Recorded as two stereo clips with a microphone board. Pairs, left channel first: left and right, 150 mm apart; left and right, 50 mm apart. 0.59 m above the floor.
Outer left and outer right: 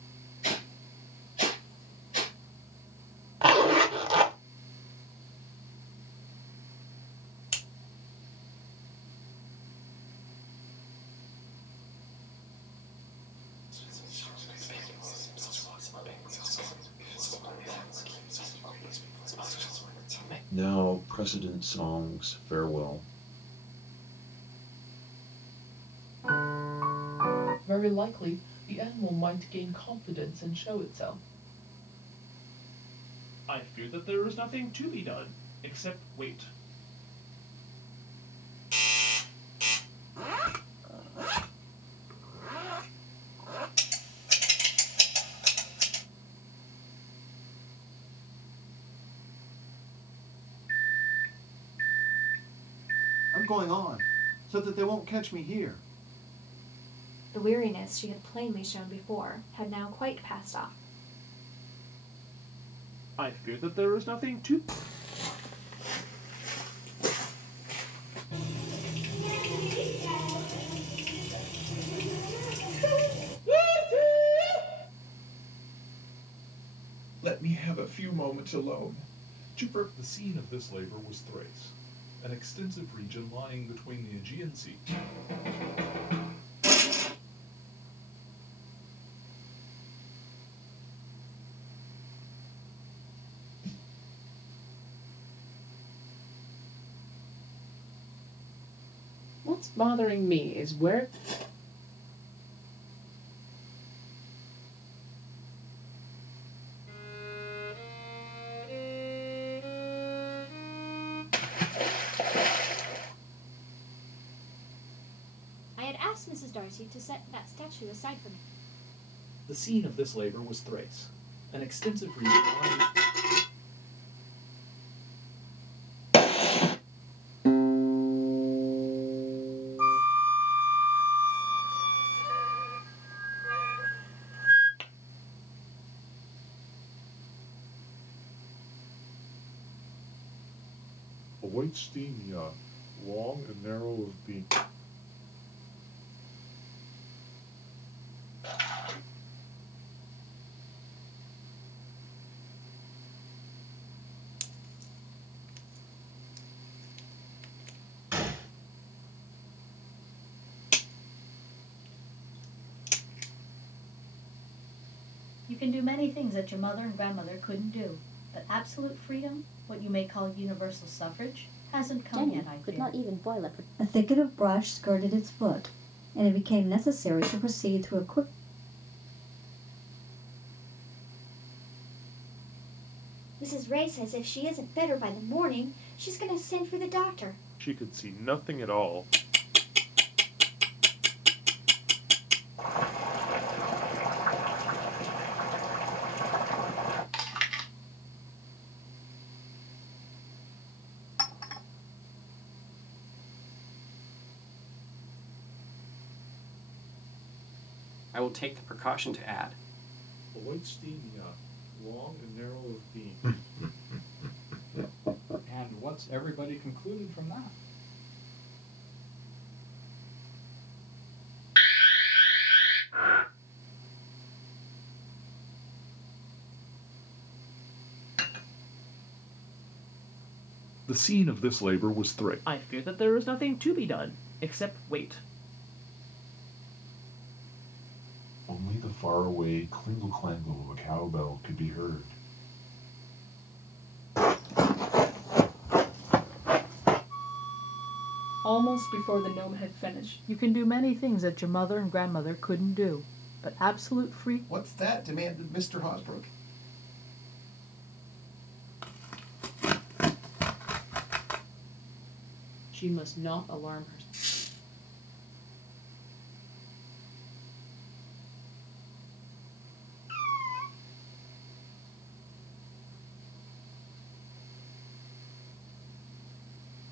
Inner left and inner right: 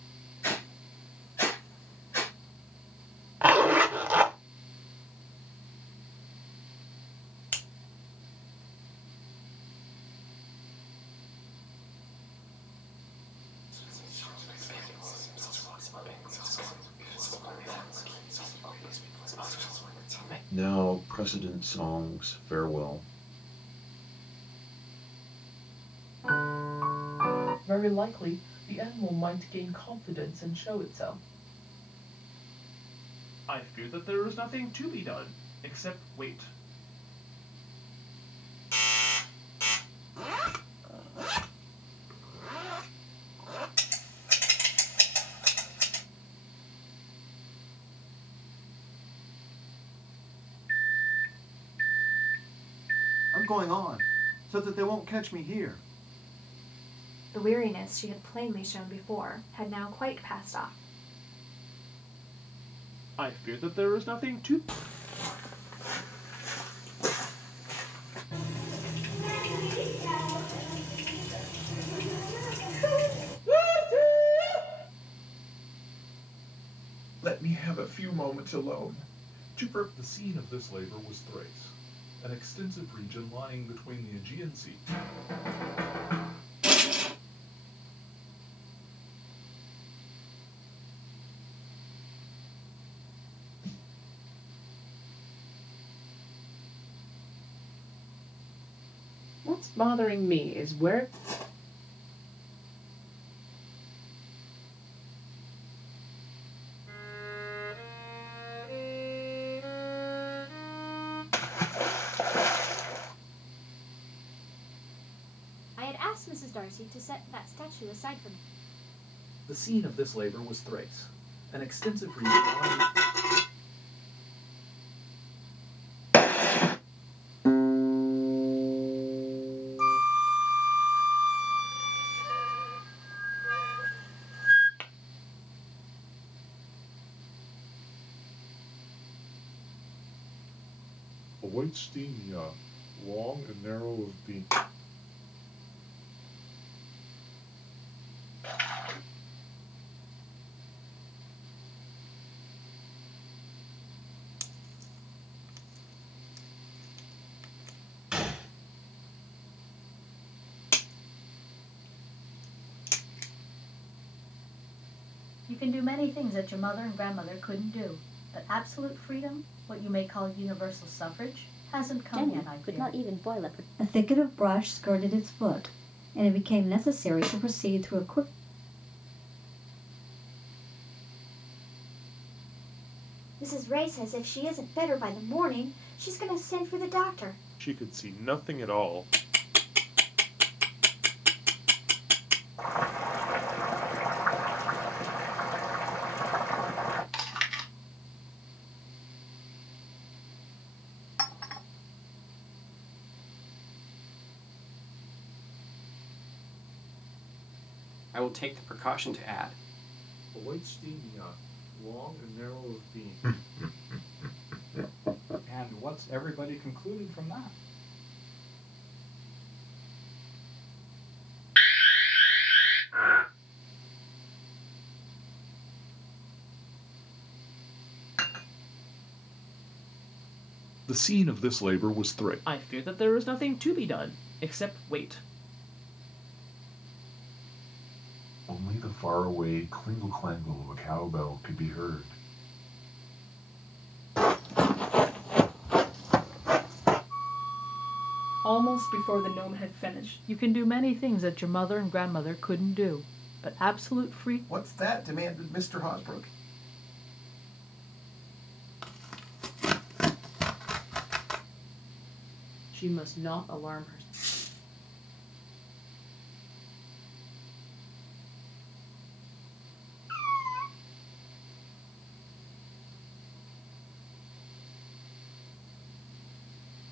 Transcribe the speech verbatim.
Now, precedent songs, farewell. Very likely, the animal might gain confidence and show itself. I fear that there is nothing to be done, except wait. I'm going on, so that they won't catch me here. The weariness she had plainly shown before had now quite passed off. I fear that there is nothing to... Let me have a few moments alone. To prep the scene of this labor was Thrace, an extensive region lying between the Aegean Sea. What's bothering me is where... Missus Darcy to set that statue aside for me. The scene of this labor was Thrace, an extensive region lying... A white steam yacht, long and narrow of beam. You can do many things that your mother and grandmother couldn't do, but absolute freedom, what you may call universal suffrage, hasn't come Jenny yet, I could fear. Not even boil up. A thicket of brush skirted its foot, and it became necessary to proceed through a quick... Missus Ray says if she isn't better by the morning, she's going to send for the doctor. She could see nothing at all. I will take the precaution to add. A white steam yacht, long and narrow of beam. And what's everybody concluding from that? The scene of this labor was Thrace. I fear that there is nothing to be done, except wait. Only the faraway clingle-clangle of a cowbell could be heard. Almost before the gnome had finished, you can do many things that your mother and grandmother couldn't do, but absolute free... What's that? Demanded Mister Hosbrook. She must not alarm herself.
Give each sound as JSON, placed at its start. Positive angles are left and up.
{"t": 0.4, "sound": "a whoosh", "side_deg": 55, "distance_m": 2.0}
{"t": 3.4, "sound": "a zipper", "side_deg": -35, "distance_m": 0.7}
{"t": 7.5, "sound": "scissors", "side_deg": 40, "distance_m": 1.3}
{"t": 13.7, "sound": "whispering", "side_deg": 50, "distance_m": 1.8}
{"t": 20.5, "sound": "a man speaking", "side_deg": 40, "distance_m": 1.3}
{"t": 26.2, "sound": "a piano", "side_deg": -20, "distance_m": 0.9}
{"t": 27.7, "sound": "a woman speaking", "side_deg": 70, "distance_m": 4.0}
{"t": 33.5, "sound": "a woman speaking", "side_deg": 60, "distance_m": 2.5}
{"t": 38.7, "sound": "a doorbell", "side_deg": 55, "distance_m": 2.5}
{"t": 40.2, "sound": "a zipper", "side_deg": -15, "distance_m": 0.8}
{"t": 43.8, "sound": "scissors", "side_deg": 50, "distance_m": 1.5}
{"t": 50.7, "sound": "a microwave", "side_deg": 15, "distance_m": 0.7}
{"t": 53.3, "sound": "a man speaking", "side_deg": -35, "distance_m": 1.3}
{"t": 57.3, "sound": "a woman speaking", "side_deg": 40, "distance_m": 1.9}
{"t": 63.2, "sound": "a woman speaking", "side_deg": -25, "distance_m": 0.7}
{"t": 64.7, "sound": "footsteps", "side_deg": 20, "distance_m": 0.7}
{"t": 68.3, "sound": "a running tap", "side_deg": 60, "distance_m": 3.0}
{"t": 73.5, "sound": "a scream", "side_deg": 70, "distance_m": 3.5}
{"t": 77.2, "sound": "a man speaking", "side_deg": 70, "distance_m": 3.0}
{"t": 80.0, "sound": "a man speaking", "side_deg": 55, "distance_m": 3.0}
{"t": 84.9, "sound": "knocking", "side_deg": 60, "distance_m": 2.5}
{"t": 86.6, "sound": "a rattle", "side_deg": -20, "distance_m": 0.7}
{"t": 93.6, "sound": "a snare drum", "side_deg": 70, "distance_m": 3.5}
{"t": 99.5, "sound": "a woman speaking", "side_deg": 35, "distance_m": 1.4}
{"t": 101.1, "sound": "cutlery clinking", "side_deg": 70, "distance_m": 3.0}
{"t": 106.9, "sound": "a violin", "side_deg": 75, "distance_m": 3.0}
{"t": 111.3, "sound": "a splash", "side_deg": 65, "distance_m": 0.7}
{"t": 115.8, "sound": "a woman speaking", "side_deg": 50, "distance_m": 1.4}
{"t": 119.5, "sound": "a man speaking", "side_deg": 50, "distance_m": 1.9}
{"t": 121.8, "sound": "dishes clattering", "side_deg": 75, "distance_m": 1.4}
{"t": 126.1, "sound": "a gunshot", "side_deg": 40, "distance_m": 0.5}
{"t": 127.5, "sound": "a guitar", "side_deg": 70, "distance_m": 2.5}
{"t": 129.8, "sound": "a flute", "side_deg": -15, "distance_m": 0.6}
{"t": 134.8, "sound": "tapping", "side_deg": 40, "distance_m": 0.7}
{"t": 141.4, "sound": "a man speaking", "side_deg": 15, "distance_m": 1.4}
{"t": 144.5, "sound": "a clap", "side_deg": 80, "distance_m": 3.5}
{"t": 148.4, "sound": "a splash", "side_deg": 30, "distance_m": 1.3}
{"t": 154.4, "sound": "a pop", "side_deg": -75, "distance_m": 0.6}
{"t": 158.1, "sound": "a gunshot", "side_deg": -15, "distance_m": 1.9}
{"t": 160.7, "sound": "a crack", "side_deg": 55, "distance_m": 0.7}
{"t": 165.5, "sound": "a woman speaking", "side_deg": 55, "distance_m": 3.0}
{"t": 172.1, "sound": "a woman speaking", "side_deg": -25, "distance_m": 0.8}
{"t": 173.8, "sound": "a woman speaking", "side_deg": -25, "distance_m": 1.5}
{"t": 177.2, "sound": "a snare drum", "side_deg": -15, "distance_m": 0.5}
{"t": 183.4, "sound": "a woman speaking", "side_deg": 70, "distance_m": 2.5}
{"t": 187.6, "sound": "a man speaking", "side_deg": 10, "distance_m": 0.6}
{"t": 189.1, "sound": "ticking", "side_deg": -45, "distance_m": 0.7}
{"t": 192.6, "sound": "boiling", "side_deg": 75, "distance_m": 3.5}
{"t": 197.1, "sound": "chewing", "side_deg": -5, "distance_m": 1.3}
{"t": 201.2, "sound": "a clink", "side_deg": 35, "distance_m": 0.9}
{"t": 208.1, "sound": "a man speaking", "side_deg": 0, "distance_m": 1.1}
{"t": 210.3, "sound": "a man speaking", "side_deg": 75, "distance_m": 3.5}
{"t": 213.2, "sound": "laughter", "side_deg": 45, "distance_m": 1.8}
{"t": 215.5, "sound": "a man speaking", "side_deg": 70, "distance_m": 2.5}
{"t": 221.6, "sound": "an alarm", "side_deg": 25, "distance_m": 1.3}
{"t": 222.9, "sound": "breathing", "side_deg": -35, "distance_m": 1.0}
{"t": 228.2, "sound": "dishes clattering", "side_deg": 60, "distance_m": 2.0}
{"t": 230.9, "sound": "a man speaking", "side_deg": 10, "distance_m": 0.6}
{"t": 232.5, "sound": "a woman speaking", "side_deg": 10, "distance_m": 0.6}
{"t": 238.5, "sound": "a man speaking", "side_deg": 60, "distance_m": 3.0}
{"t": 244.2, "sound": "running footsteps", "side_deg": 20, "distance_m": 0.9}
{"t": 247.1, "sound": "a flute", "side_deg": 45, "distance_m": 2.5}
{"t": 248.4, "sound": "a woman speaking", "side_deg": 30, "distance_m": 1.7}
{"t": 250.3, "sound": "a woman speaking", "side_deg": 25, "distance_m": 0.6}
{"t": 254.5, "sound": "a man speaking", "side_deg": 70, "distance_m": 4.0}
{"t": 258.8, "sound": "tearing paper", "side_deg": 10, "distance_m": 0.6}
{"t": 262.7, "sound": "a woman speaking", "side_deg": 45, "distance_m": 1.1}
{"t": 264.1, "sound": "a squeak", "side_deg": 70, "distance_m": 3.0}
{"t": 270.1, "sound": "a cat meowing", "side_deg": 75, "distance_m": 2.0}